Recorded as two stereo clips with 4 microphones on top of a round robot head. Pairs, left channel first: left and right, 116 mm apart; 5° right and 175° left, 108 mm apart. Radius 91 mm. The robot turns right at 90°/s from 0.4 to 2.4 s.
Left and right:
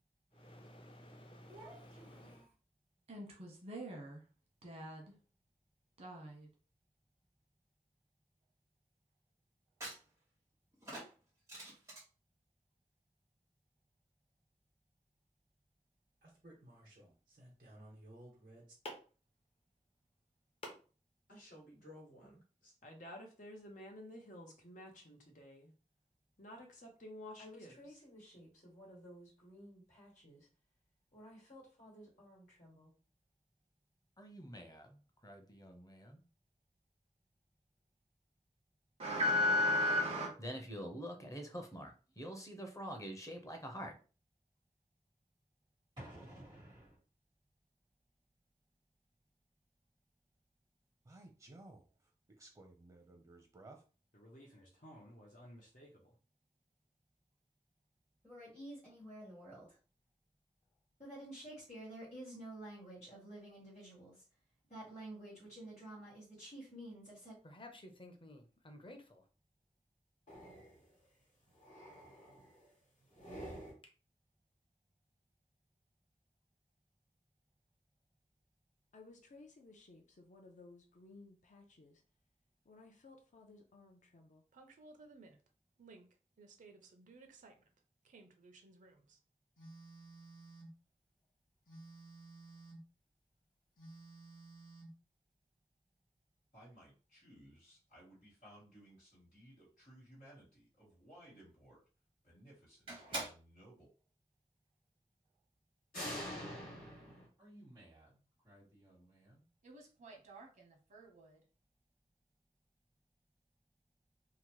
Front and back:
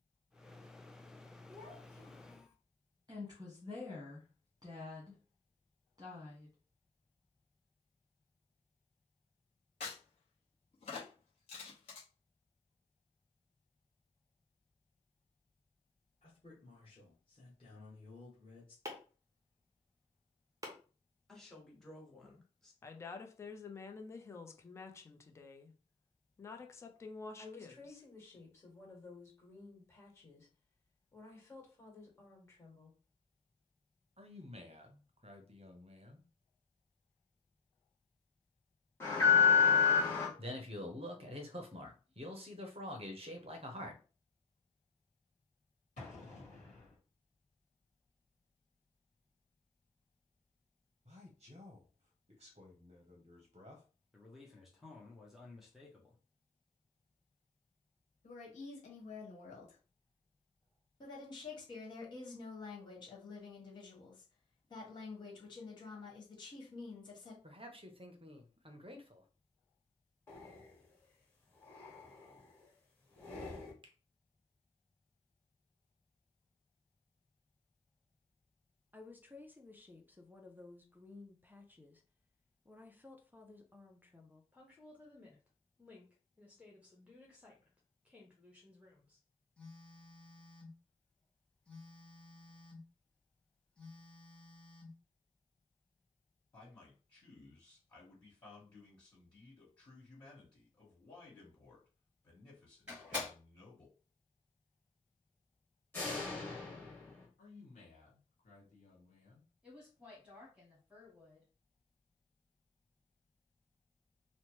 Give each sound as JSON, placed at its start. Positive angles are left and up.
{"t": 1.5, "sound": "a child speaking", "azimuth_deg": -125, "distance_m": 0.8}
{"t": 3.1, "sound": "a woman speaking", "azimuth_deg": -115, "distance_m": 0.9}
{"t": 9.8, "sound": "a crack", "azimuth_deg": -20, "distance_m": 0.9}
{"t": 16.2, "sound": "a man speaking", "azimuth_deg": -60, "distance_m": 1.1}
{"t": 18.9, "sound": "chopping", "azimuth_deg": 120, "distance_m": 0.7}
{"t": 21.3, "sound": "a woman speaking", "azimuth_deg": 80, "distance_m": 1.2}
{"t": 22.8, "sound": "a woman speaking", "azimuth_deg": 65, "distance_m": 0.6}
{"t": 27.4, "sound": "a woman speaking", "azimuth_deg": 65, "distance_m": 1.4}
{"t": 34.2, "sound": "a man speaking", "azimuth_deg": 150, "distance_m": 0.7}
{"t": 39.0, "sound": "an alarm", "azimuth_deg": -70, "distance_m": 0.9}
{"t": 40.4, "sound": "a man speaking", "azimuth_deg": 150, "distance_m": 0.6}
{"t": 46.0, "sound": "an explosion", "azimuth_deg": -30, "distance_m": 2.0}
{"t": 51.0, "sound": "a man speaking", "azimuth_deg": -150, "distance_m": 0.5}
{"t": 54.1, "sound": "a man speaking", "azimuth_deg": 90, "distance_m": 0.6}
{"t": 58.2, "sound": "a woman speaking", "azimuth_deg": 5, "distance_m": 1.1}
{"t": 61.0, "sound": "a woman speaking", "azimuth_deg": 40, "distance_m": 1.3}
{"t": 67.4, "sound": "a man speaking", "azimuth_deg": 135, "distance_m": 0.6}
{"t": 70.3, "sound": "breathing", "azimuth_deg": 70, "distance_m": 1.4}
{"t": 73.8, "sound": "a finger snap", "azimuth_deg": 135, "distance_m": 0.5}
{"t": 78.9, "sound": "a woman speaking", "azimuth_deg": 100, "distance_m": 0.5}
{"t": 84.5, "sound": "a woman speaking", "azimuth_deg": -100, "distance_m": 0.6}
{"t": 89.6, "sound": "a phone buzzing", "azimuth_deg": 75, "distance_m": 0.8}
{"t": 96.5, "sound": "a man speaking", "azimuth_deg": 50, "distance_m": 1.4}
{"t": 102.9, "sound": "a door slam", "azimuth_deg": -100, "distance_m": 1.0}
{"t": 105.9, "sound": "a door slam", "azimuth_deg": 70, "distance_m": 1.5}
{"t": 107.4, "sound": "a man speaking", "azimuth_deg": -20, "distance_m": 1.4}
{"t": 109.6, "sound": "a woman speaking", "azimuth_deg": -100, "distance_m": 0.9}